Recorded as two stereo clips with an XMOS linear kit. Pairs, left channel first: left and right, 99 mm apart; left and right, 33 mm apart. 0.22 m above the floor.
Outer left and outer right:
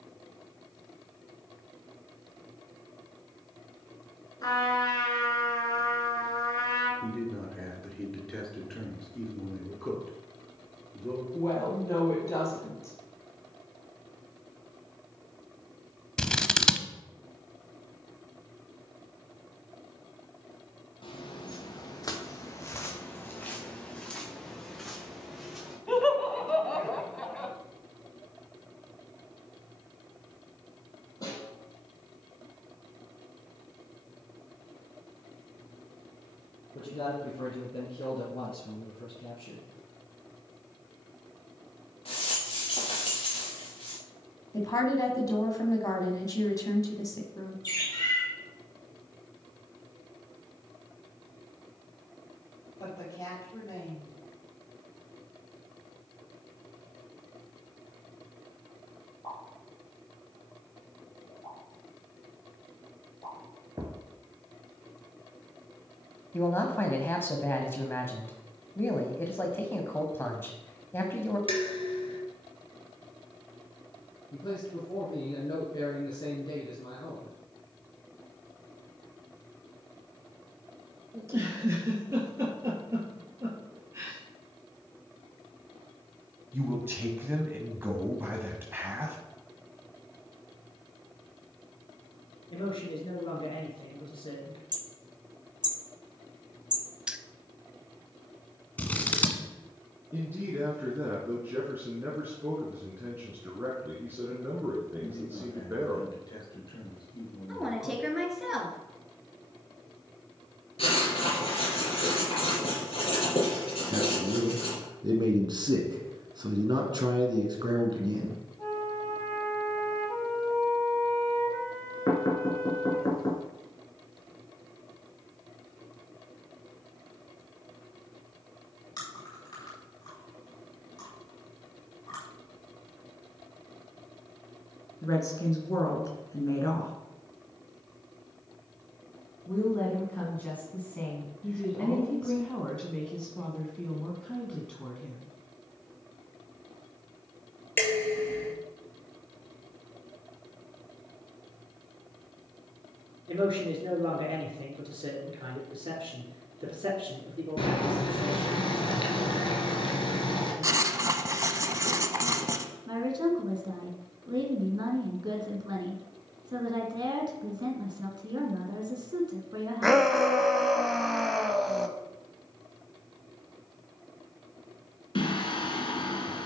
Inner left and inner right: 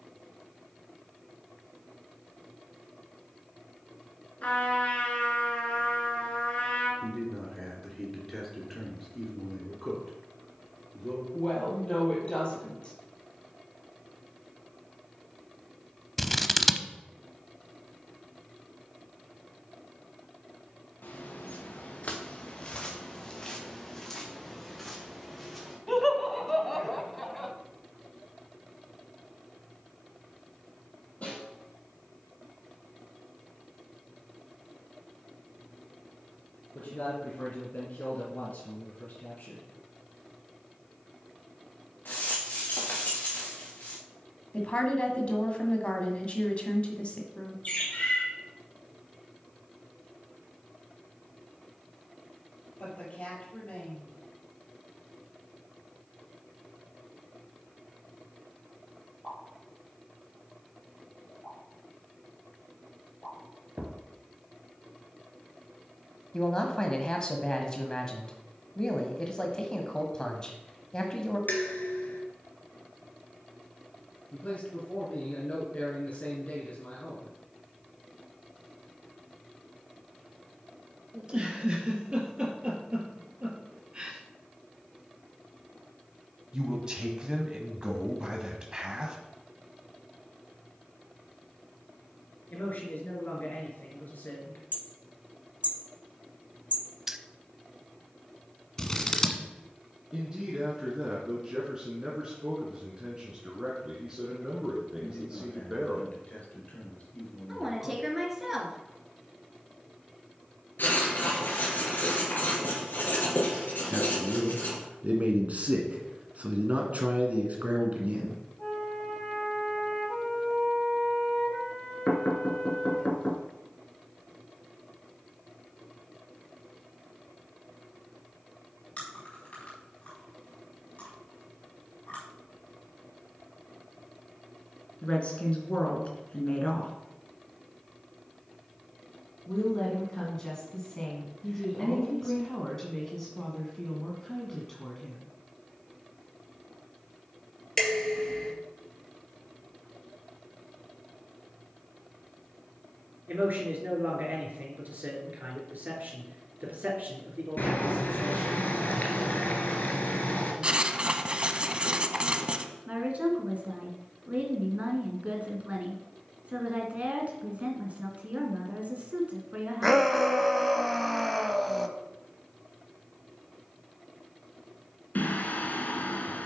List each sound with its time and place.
4.4 s a trumpet: 40° left (ahead or behind), 2.5 m
7.0 s a man speaking: centre (ahead or behind), 3 m
11.3 s a woman speaking: 30° left (ahead or behind), 5 m
16.2 s scissors: 5° left (ahead or behind), 0.6 m
21.0 s footsteps: 60° left (ahead or behind), 2 m; by 25.8 s centre (ahead or behind), 3.5 m
25.9 s laughter: 10° left (ahead or behind), 1.3 m
31.2 s a snare drum: 40° left (ahead or behind), 5 m
36.8 s a man speaking: 60° left (ahead or behind), 2.5 m
42.0 s a rattle: 90° left, 4 m
44.5 s a woman speaking: 35° left (ahead or behind), 1.9 m
47.6 s a bird: 40° left (ahead or behind), 4 m
52.8 s a woman speaking: 40° left (ahead or behind), 5.5 m
59.2 s a pop: 40° left (ahead or behind), 2.5 m
63.8 s a thud: 45° right (ahead or behind), 1.4 m
66.3 s a man speaking: 25° left (ahead or behind), 1.2 m
71.5 s dishes clattering: 65° left (ahead or behind), 2 m
74.3 s a man speaking: 45° left (ahead or behind), 2.5 m
81.1 s a giggle: 30° right (ahead or behind), 3.5 m
86.5 s a man speaking: 25° right (ahead or behind), 1.4 m
92.5 s a man speaking: 55° left (ahead or behind), 3 m
94.7 s hammering: 45° right (ahead or behind), 1.1 m
97.1 s keys jangling: 10° right (ahead or behind), 0.6 m
98.8 s scissors: 15° left (ahead or behind), 1.2 m
100.1 s a man speaking: 25° right (ahead or behind), 2 m
105.0 s a man speaking: 45° left (ahead or behind), 5 m
107.5 s a woman speaking: 5° right (ahead or behind), 2.5 m
110.8 s writing: 70° left (ahead or behind), 3.5 m
113.9 s a man speaking: 50° right (ahead or behind), 2 m
118.6 s a flute: 20° left (ahead or behind), 4.5 m
122.1 s knocking: 45° left (ahead or behind), 2 m
129.0 s chewing: 45° left (ahead or behind), 5 m
135.0 s a woman speaking: 35° left (ahead or behind), 2.5 m
139.5 s a woman speaking: 20° left (ahead or behind), 2.0 m
141.4 s a woman speaking: 10° left (ahead or behind), 1.7 m
147.8 s dishes clattering: 20° left (ahead or behind), 2.5 m
153.3 s a man speaking: 55° right (ahead or behind), 3.5 m
157.6 s boiling: 60° left (ahead or behind), 1.7 m
160.6 s writing: 35° right (ahead or behind), 0.7 m
162.9 s a woman speaking: 45° right (ahead or behind), 1.9 m
169.8 s a shout: centre (ahead or behind), 1.1 m
175.2 s singing: 60° left (ahead or behind), 1.0 m